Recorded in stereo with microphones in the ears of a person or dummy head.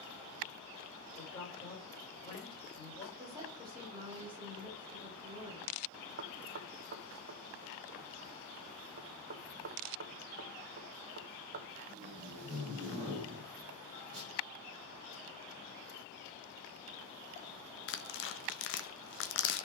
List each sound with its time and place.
1.2 s a man speaking: 20° left (ahead or behind), 4 m
3.2 s a woman speaking: 20° right (ahead or behind), 4 m
6.2 s knocking: 45° right (ahead or behind), 1.2 m
11.9 s tape being pulled: 35° right (ahead or behind), 8.5 m
17.9 s tearing paper: 60° left (ahead or behind), 1.0 m